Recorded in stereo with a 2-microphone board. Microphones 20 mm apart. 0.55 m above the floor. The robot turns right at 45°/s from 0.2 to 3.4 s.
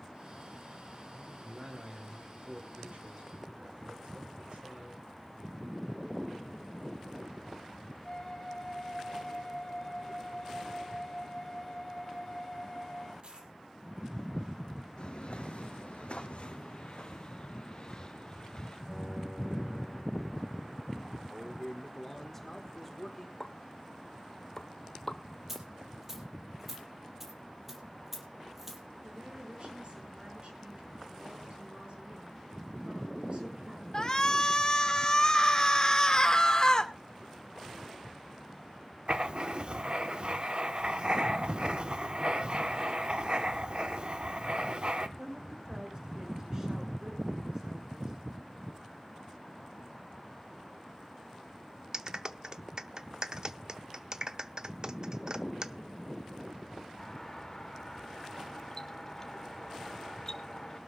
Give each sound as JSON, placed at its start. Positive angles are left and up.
{"t": 1.1, "sound": "a man speaking", "azimuth_deg": -165, "distance_m": 6.5}
{"t": 8.0, "sound": "a flute", "side_deg": 20, "distance_m": 4.5}
{"t": 13.2, "sound": "a dropped coin", "side_deg": -60, "distance_m": 4.5}
{"t": 15.0, "sound": "footsteps", "side_deg": 50, "distance_m": 1.8}
{"t": 18.9, "sound": "a guitar", "side_deg": -10, "distance_m": 5.5}
{"t": 21.3, "sound": "a man speaking", "side_deg": 15, "distance_m": 1.4}
{"t": 23.4, "sound": "a pop", "side_deg": 30, "distance_m": 1.1}
{"t": 25.5, "sound": "a dropped coin", "side_deg": -15, "distance_m": 4.0}
{"t": 29.0, "sound": "a woman speaking", "side_deg": -55, "distance_m": 9.0}
{"t": 33.9, "sound": "a shout", "side_deg": 35, "distance_m": 1.7}
{"t": 39.1, "sound": "writing", "side_deg": -50, "distance_m": 1.0}
{"t": 45.2, "sound": "a woman speaking", "side_deg": -50, "distance_m": 3.5}
{"t": 51.9, "sound": "a clap", "side_deg": -35, "distance_m": 0.7}
{"t": 57.0, "sound": "a doorbell", "side_deg": 25, "distance_m": 2.0}